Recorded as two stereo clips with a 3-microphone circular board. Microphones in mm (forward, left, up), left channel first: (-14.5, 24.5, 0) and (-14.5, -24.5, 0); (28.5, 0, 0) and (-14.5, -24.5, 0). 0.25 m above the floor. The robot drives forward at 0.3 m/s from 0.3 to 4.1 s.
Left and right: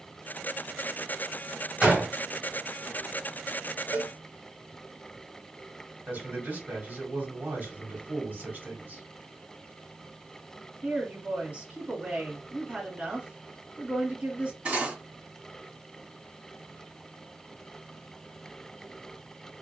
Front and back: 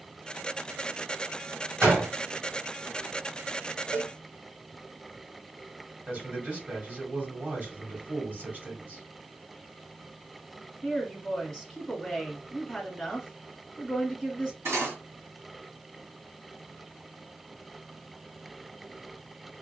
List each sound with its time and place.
1.8 s a gunshot: 155° right, 1.8 m
3.9 s a cowbell: 120° right, 1.3 m; by 4.1 s 125° right, 1.3 m
6.1 s a man speaking: 115° right, 1.4 m
10.8 s a woman speaking: 60° right, 1.3 m
14.7 s cutlery clinking: 150° right, 1.3 m